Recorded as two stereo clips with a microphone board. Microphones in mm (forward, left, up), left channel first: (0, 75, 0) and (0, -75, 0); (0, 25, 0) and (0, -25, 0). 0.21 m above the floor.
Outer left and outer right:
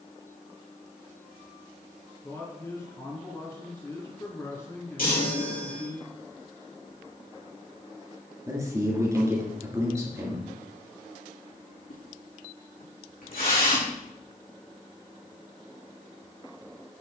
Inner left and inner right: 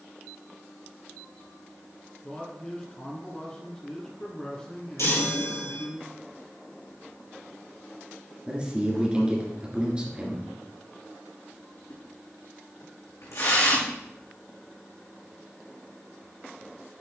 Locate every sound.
2.2 s a man speaking: 20° left (ahead or behind), 1.9 m
5.0 s a chime: 75° left (ahead or behind), 4 m
8.5 s a man speaking: 20° right (ahead or behind), 3 m
11.9 s a splash: 75° left (ahead or behind), 4 m